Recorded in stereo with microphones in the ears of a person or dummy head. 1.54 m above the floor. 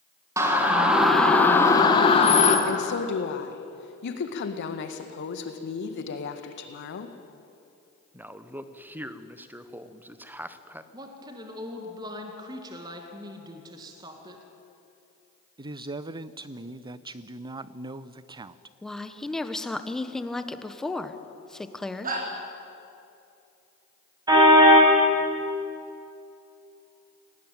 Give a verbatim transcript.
And so do I. You can come down, I suppose, with me the day after tomorrow. Now look here, Mister Holmes, it's half past... What can an old blind creature like me do to stop it? It is evident to me that you do not know the Count. Why, he never saw anything like it before, said Claire.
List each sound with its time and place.
0.4 s a siren: 10° right (ahead or behind), 2.5 m; by 2.6 s 50° left (ahead or behind), 2.5 m
2.7 s a woman speaking: 55° left (ahead or behind), 1.7 m
8.1 s a man speaking: 20° right (ahead or behind), 0.9 m
10.9 s a woman speaking: 15° right (ahead or behind), 2 m
15.6 s a man speaking: 30° right (ahead or behind), 0.6 m
18.8 s a woman speaking: 15° left (ahead or behind), 1.2 m
22.0 s a shout: 55° right (ahead or behind), 3.5 m
24.3 s a car horn: 30° right (ahead or behind), 4.5 m